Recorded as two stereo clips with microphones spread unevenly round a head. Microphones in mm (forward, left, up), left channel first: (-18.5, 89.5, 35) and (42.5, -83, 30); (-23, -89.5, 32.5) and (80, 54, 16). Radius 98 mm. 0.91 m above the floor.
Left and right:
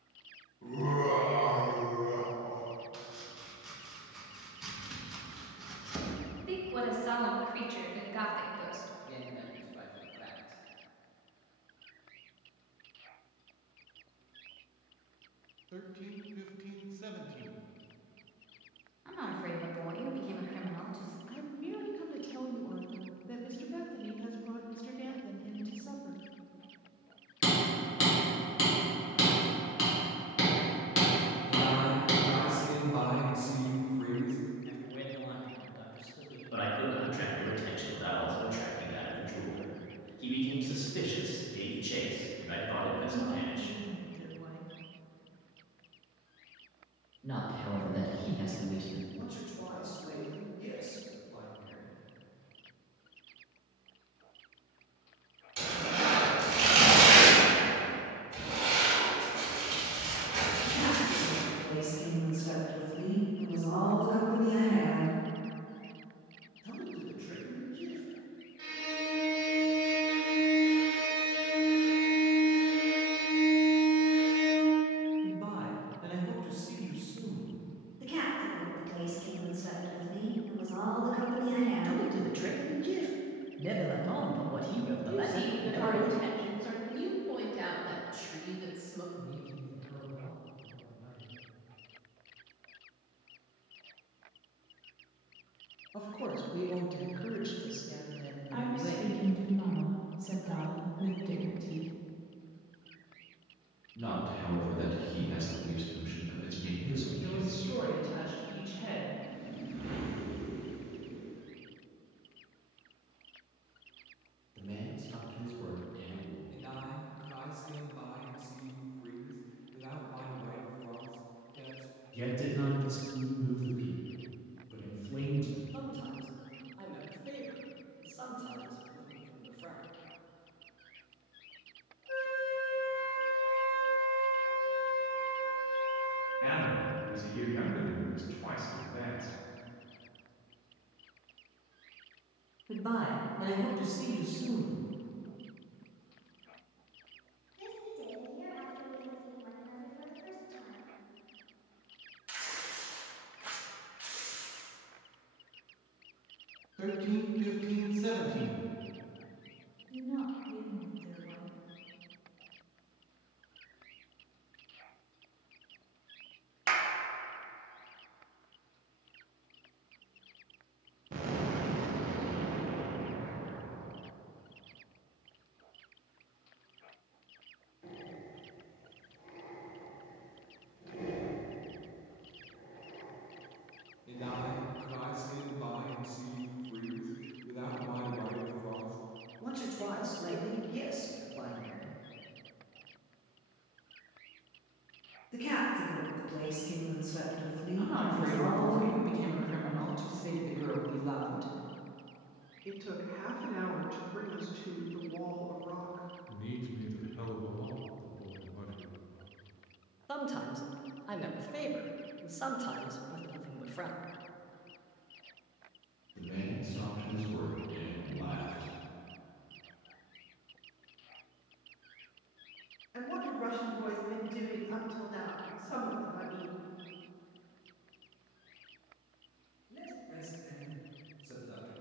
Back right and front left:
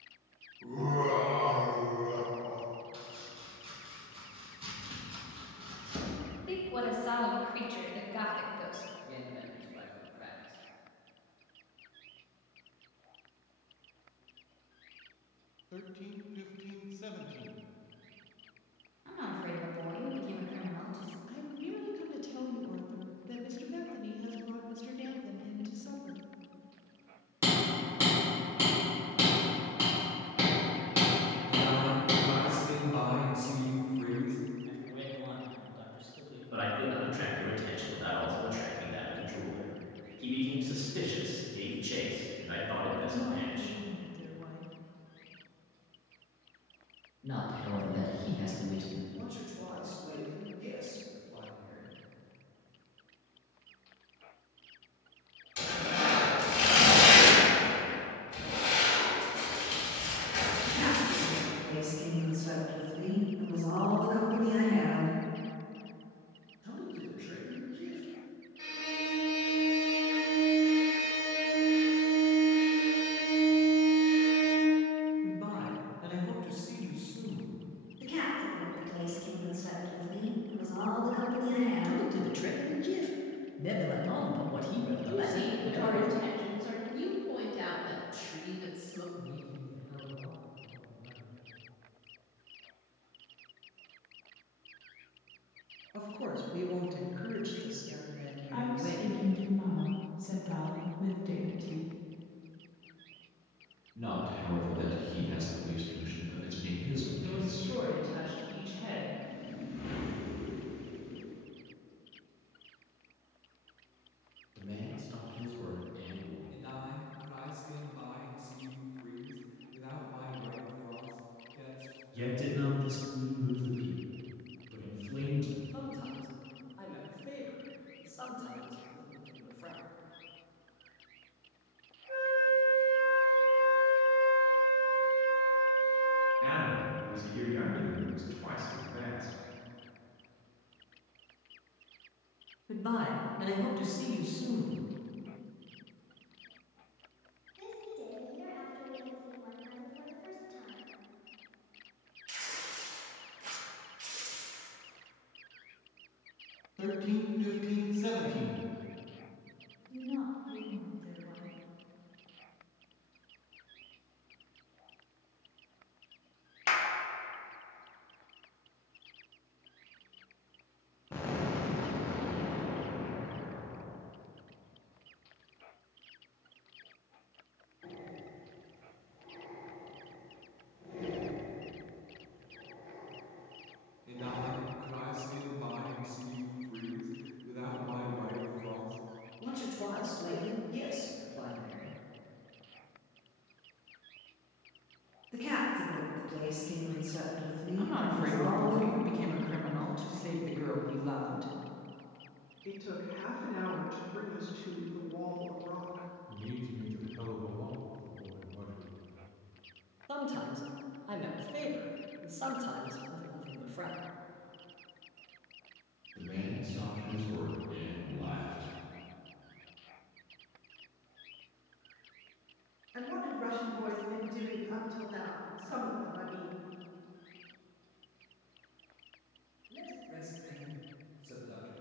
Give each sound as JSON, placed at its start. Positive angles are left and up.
{"t": 0.6, "sound": "laughter", "azimuth_deg": 85, "distance_m": 0.9}
{"t": 2.9, "sound": "chopping", "azimuth_deg": 15, "distance_m": 0.8}
{"t": 6.5, "sound": "a woman speaking", "azimuth_deg": -60, "distance_m": 0.9}
{"t": 9.0, "sound": "a man speaking", "azimuth_deg": 75, "distance_m": 1.7}
{"t": 15.7, "sound": "a man speaking", "azimuth_deg": -85, "distance_m": 0.5}
{"t": 19.1, "sound": "a woman speaking", "azimuth_deg": 10, "distance_m": 0.7}
{"t": 21.3, "sound": "a woman speaking", "azimuth_deg": -170, "distance_m": 0.5}
{"t": 27.4, "sound": "hammering", "azimuth_deg": 135, "distance_m": 1.2}
{"t": 31.5, "sound": "a man speaking", "azimuth_deg": 180, "distance_m": 1.7}
{"t": 34.6, "sound": "a man speaking", "azimuth_deg": 100, "distance_m": 0.7}
{"t": 36.5, "sound": "a man speaking", "azimuth_deg": 80, "distance_m": 1.2}
{"t": 43.0, "sound": "a woman speaking", "azimuth_deg": -50, "distance_m": 0.7}
{"t": 47.2, "sound": "a man speaking", "azimuth_deg": -170, "distance_m": 1.4}
{"t": 49.1, "sound": "a man speaking", "azimuth_deg": 100, "distance_m": 1.4}
{"t": 55.6, "sound": "tearing paper", "azimuth_deg": -120, "distance_m": 1.7}
{"t": 60.6, "sound": "a woman speaking", "azimuth_deg": 80, "distance_m": 1.6}
{"t": 66.6, "sound": "a man speaking", "azimuth_deg": 70, "distance_m": 0.9}
{"t": 68.6, "sound": "a violin", "azimuth_deg": -10, "distance_m": 1.2}
{"t": 75.2, "sound": "a man speaking", "azimuth_deg": -110, "distance_m": 0.6}
{"t": 78.0, "sound": "a woman speaking", "azimuth_deg": -120, "distance_m": 1.3}
{"t": 81.8, "sound": "a man speaking", "azimuth_deg": -145, "distance_m": 0.6}
{"t": 85.1, "sound": "a woman speaking", "azimuth_deg": 35, "distance_m": 0.7}
{"t": 86.9, "sound": "a woman speaking", "azimuth_deg": -155, "distance_m": 1.3}
{"t": 89.2, "sound": "a man speaking", "azimuth_deg": -175, "distance_m": 1.4}
{"t": 95.9, "sound": "a woman speaking", "azimuth_deg": 45, "distance_m": 0.8}
{"t": 98.5, "sound": "a woman speaking", "azimuth_deg": -155, "distance_m": 1.3}
{"t": 104.0, "sound": "a man speaking", "azimuth_deg": 35, "distance_m": 1.2}
{"t": 107.2, "sound": "a woman speaking", "azimuth_deg": 75, "distance_m": 1.0}
{"t": 109.2, "sound": "a whoosh", "azimuth_deg": -110, "distance_m": 1.3}
{"t": 114.5, "sound": "a man speaking", "azimuth_deg": -10, "distance_m": 1.8}
{"t": 116.5, "sound": "a man speaking", "azimuth_deg": -160, "distance_m": 1.2}
{"t": 122.1, "sound": "a man speaking", "azimuth_deg": 35, "distance_m": 1.3}
{"t": 125.7, "sound": "a man speaking", "azimuth_deg": -55, "distance_m": 0.9}
{"t": 132.1, "sound": "a flute", "azimuth_deg": 105, "distance_m": 1.1}
{"t": 136.4, "sound": "a man speaking", "azimuth_deg": 70, "distance_m": 1.5}
{"t": 142.7, "sound": "a man speaking", "azimuth_deg": -145, "distance_m": 0.9}
{"t": 147.6, "sound": "a woman speaking", "azimuth_deg": 145, "distance_m": 1.4}
{"t": 152.3, "sound": "tearing paper", "azimuth_deg": 10, "distance_m": 0.5}
{"t": 156.8, "sound": "a man speaking", "azimuth_deg": -85, "distance_m": 1.2}
{"t": 159.9, "sound": "a woman speaking", "azimuth_deg": -10, "distance_m": 1.4}
{"t": 166.7, "sound": "a clap", "azimuth_deg": -85, "distance_m": 0.5}
{"t": 171.1, "sound": "an explosion", "azimuth_deg": -45, "distance_m": 0.6}
{"t": 177.8, "sound": "breathing", "azimuth_deg": 150, "distance_m": 0.8}
{"t": 184.1, "sound": "a man speaking", "azimuth_deg": 55, "distance_m": 0.7}
{"t": 189.4, "sound": "a man speaking", "azimuth_deg": -165, "distance_m": 0.9}
{"t": 195.3, "sound": "a woman speaking", "azimuth_deg": 135, "distance_m": 0.6}
{"t": 197.8, "sound": "a woman speaking", "azimuth_deg": -20, "distance_m": 0.9}
{"t": 202.7, "sound": "a woman speaking", "azimuth_deg": -170, "distance_m": 0.9}
{"t": 206.3, "sound": "a man speaking", "azimuth_deg": 125, "distance_m": 0.5}
{"t": 210.1, "sound": "a man speaking", "azimuth_deg": 20, "distance_m": 0.5}
{"t": 216.2, "sound": "a man speaking", "azimuth_deg": 120, "distance_m": 1.0}
{"t": 222.9, "sound": "a woman speaking", "azimuth_deg": 65, "distance_m": 1.1}
{"t": 229.7, "sound": "a man speaking", "azimuth_deg": 85, "distance_m": 1.9}